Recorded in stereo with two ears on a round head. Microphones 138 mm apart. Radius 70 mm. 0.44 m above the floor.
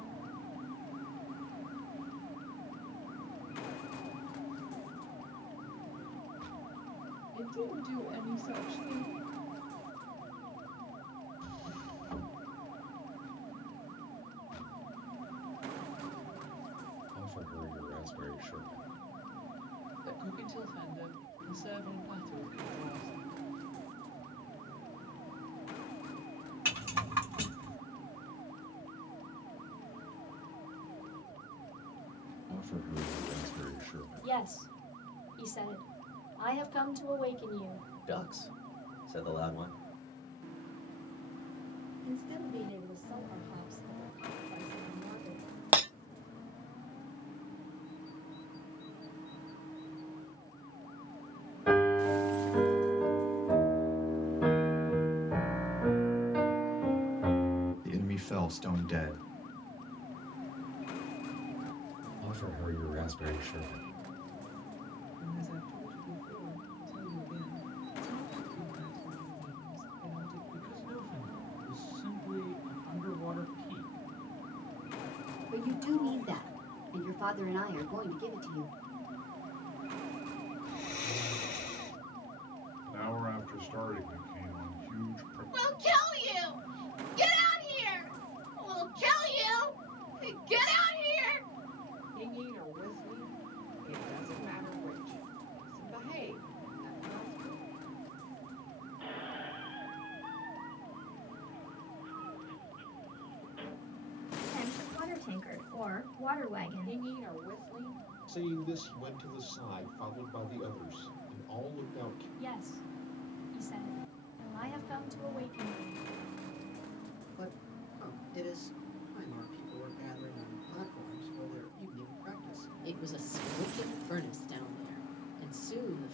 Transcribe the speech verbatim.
It didn't do any such thing. Offer her your raspberry sherbet. Let cook until tender and serve on a platter with cold water. Offer her your raspberry sherbet. Yes, he said. I have come to awaken you. Ducks, said the loud one. Instead of being able to sell our hops at the hop price in the market, the enemy fell stone dead. Offer her your raspberry sherbet. And as I've told you before, I'll tell you again, it's not like we had special meetings in Antiquity. Because Newfoundland is simply an underwater peak. But you do need that, and your father and I are going to give it to you. An hour after starting, we came on huge... We'll kill you! Get out here! We'll kill you! Get out here! Singing or whistling, it doesn't matter which. Listen, behave. Nothing else will. Hence, water tankard, or water wagon. Singing or whistling. Saying this, he went to the side, followed by the others, and all looked out. Yes, he said. I have come to awaken you. But, oh, it is time our people were gathering on platforms for their evening practice. It was a smoking furnace down there, and soon the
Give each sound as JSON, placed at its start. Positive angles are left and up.
{"t": 7.3, "sound": "a woman speaking", "side_deg": 25, "distance_m": 1.4}
{"t": 11.4, "sound": "a drawer", "side_deg": 0, "distance_m": 1.1}
{"t": 17.1, "sound": "a man speaking", "side_deg": -5, "distance_m": 1.0}
{"t": 20.0, "sound": "a woman speaking", "side_deg": -30, "distance_m": 1.3}
{"t": 26.6, "sound": "a rattle", "side_deg": -15, "distance_m": 1.3}
{"t": 32.5, "sound": "a man speaking", "side_deg": -15, "distance_m": 0.8}
{"t": 34.2, "sound": "a woman speaking", "side_deg": 35, "distance_m": 0.9}
{"t": 38.1, "sound": "a man speaking", "side_deg": 20, "distance_m": 1.4}
{"t": 42.0, "sound": "a woman speaking", "side_deg": -30, "distance_m": 0.9}
{"t": 45.7, "sound": "breaking glass", "side_deg": -10, "distance_m": 0.7}
{"t": 51.7, "sound": "a piano", "side_deg": 0, "distance_m": 0.7}
{"t": 57.8, "sound": "a man speaking", "side_deg": 0, "distance_m": 0.7}
{"t": 62.2, "sound": "a man speaking", "side_deg": -10, "distance_m": 1.4}
{"t": 65.2, "sound": "a woman speaking", "side_deg": 0, "distance_m": 1.5}
{"t": 70.5, "sound": "a man speaking", "side_deg": 5, "distance_m": 1.9}
{"t": 75.5, "sound": "a woman speaking", "side_deg": -15, "distance_m": 1.0}
{"t": 80.7, "sound": "snoring", "side_deg": 60, "distance_m": 1.0}
{"t": 82.9, "sound": "a man speaking", "side_deg": 15, "distance_m": 1.5}
{"t": 85.5, "sound": "a shout", "side_deg": -5, "distance_m": 1.4}
{"t": 92.2, "sound": "a woman speaking", "side_deg": -20, "distance_m": 0.9}
{"t": 99.0, "sound": "a squeak", "side_deg": -5, "distance_m": 0.7}
{"t": 104.5, "sound": "a woman speaking", "side_deg": 10, "distance_m": 0.8}
{"t": 106.8, "sound": "a woman speaking", "side_deg": 10, "distance_m": 0.8}
{"t": 108.3, "sound": "a man speaking", "side_deg": 35, "distance_m": 0.9}
{"t": 112.4, "sound": "a woman speaking", "side_deg": 0, "distance_m": 0.9}
{"t": 117.4, "sound": "a man speaking", "side_deg": 35, "distance_m": 1.6}
{"t": 122.8, "sound": "a woman speaking", "side_deg": 30, "distance_m": 0.8}